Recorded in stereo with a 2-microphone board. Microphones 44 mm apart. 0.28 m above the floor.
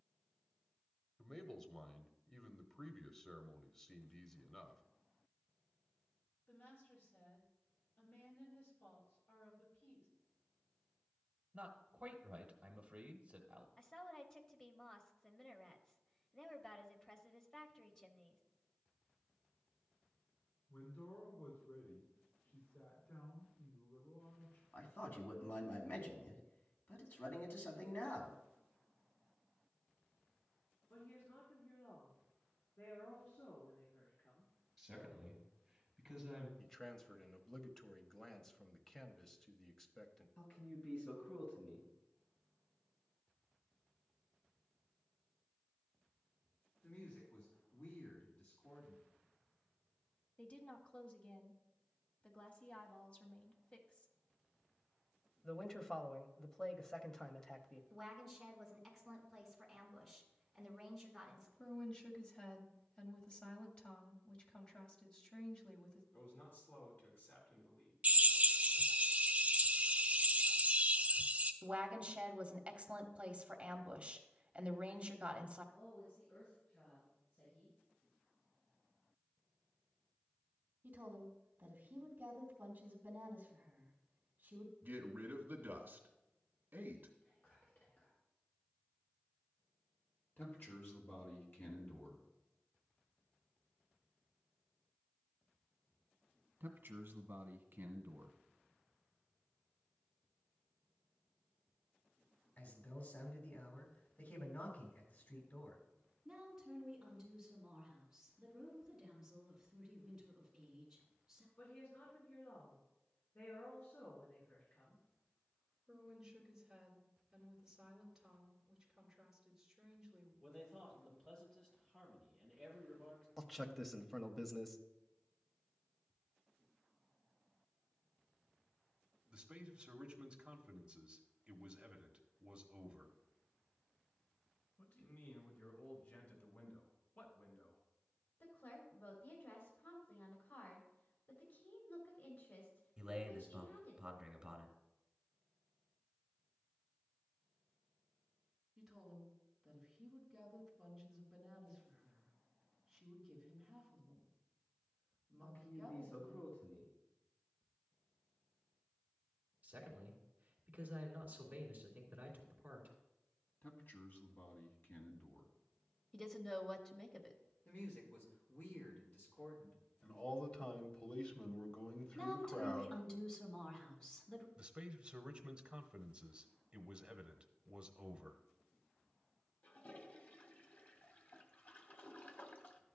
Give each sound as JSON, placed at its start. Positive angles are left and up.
{"t": 1.2, "sound": "a man speaking", "side_deg": 10, "distance_m": 0.9}
{"t": 6.5, "sound": "a woman speaking", "side_deg": 60, "distance_m": 5.5}
{"t": 11.5, "sound": "a man speaking", "side_deg": -30, "distance_m": 1.1}
{"t": 13.8, "sound": "a woman speaking", "side_deg": 15, "distance_m": 1.1}
{"t": 20.7, "sound": "a man speaking", "side_deg": 70, "distance_m": 3.5}
{"t": 24.7, "sound": "a man speaking", "side_deg": 55, "distance_m": 2.5}
{"t": 30.9, "sound": "a woman speaking", "side_deg": 70, "distance_m": 3.0}
{"t": 34.8, "sound": "a man speaking", "side_deg": 0, "distance_m": 5.5}
{"t": 36.6, "sound": "a man speaking", "side_deg": 10, "distance_m": 1.0}
{"t": 40.4, "sound": "a man speaking", "side_deg": 30, "distance_m": 6.0}
{"t": 46.8, "sound": "a woman speaking", "side_deg": 55, "distance_m": 2.5}
{"t": 50.4, "sound": "a woman speaking", "side_deg": 30, "distance_m": 1.7}
{"t": 55.4, "sound": "a man speaking", "side_deg": 15, "distance_m": 1.1}
{"t": 57.9, "sound": "a woman speaking", "side_deg": 5, "distance_m": 3.5}
{"t": 61.6, "sound": "a woman speaking", "side_deg": 25, "distance_m": 1.7}
{"t": 66.1, "sound": "a man speaking", "side_deg": 50, "distance_m": 3.5}
{"t": 68.0, "sound": "a drill", "side_deg": -40, "distance_m": 0.6}
{"t": 71.6, "sound": "a woman speaking", "side_deg": -30, "distance_m": 1.1}
{"t": 75.7, "sound": "a woman speaking", "side_deg": 40, "distance_m": 5.0}
{"t": 80.8, "sound": "a woman speaking", "side_deg": -50, "distance_m": 2.5}
{"t": 84.8, "sound": "a man speaking", "side_deg": -55, "distance_m": 2.5}
{"t": 87.2, "sound": "whispering", "side_deg": 45, "distance_m": 3.5}
{"t": 90.4, "sound": "a man speaking", "side_deg": 50, "distance_m": 4.5}
{"t": 96.6, "sound": "a man speaking", "side_deg": -60, "distance_m": 1.7}
{"t": 102.6, "sound": "a man speaking", "side_deg": 55, "distance_m": 3.0}
{"t": 106.2, "sound": "a woman speaking", "side_deg": -5, "distance_m": 5.0}
{"t": 111.6, "sound": "a woman speaking", "side_deg": 50, "distance_m": 3.5}
{"t": 115.9, "sound": "a woman speaking", "side_deg": -5, "distance_m": 4.0}
{"t": 120.4, "sound": "a man speaking", "side_deg": 20, "distance_m": 5.5}
{"t": 123.4, "sound": "a man speaking", "side_deg": 0, "distance_m": 0.9}
{"t": 129.3, "sound": "a man speaking", "side_deg": -25, "distance_m": 1.4}
{"t": 134.8, "sound": "a man speaking", "side_deg": 60, "distance_m": 2.5}
{"t": 138.4, "sound": "a woman speaking", "side_deg": 65, "distance_m": 3.5}
{"t": 143.0, "sound": "a man speaking", "side_deg": -20, "distance_m": 1.5}
{"t": 148.8, "sound": "a woman speaking", "side_deg": 0, "distance_m": 4.0}
{"t": 155.4, "sound": "a man speaking", "side_deg": 50, "distance_m": 2.5}
{"t": 159.6, "sound": "a man speaking", "side_deg": -40, "distance_m": 2.5}
{"t": 163.6, "sound": "a man speaking", "side_deg": 50, "distance_m": 1.9}
{"t": 166.1, "sound": "a woman speaking", "side_deg": 10, "distance_m": 1.1}
{"t": 167.7, "sound": "a woman speaking", "side_deg": 45, "distance_m": 4.5}
{"t": 170.0, "sound": "a man speaking", "side_deg": 30, "distance_m": 1.3}
{"t": 172.2, "sound": "a woman speaking", "side_deg": 20, "distance_m": 3.0}
{"t": 174.6, "sound": "a man speaking", "side_deg": -25, "distance_m": 1.0}
{"t": 179.6, "sound": "a toilet flushing", "side_deg": 40, "distance_m": 1.0}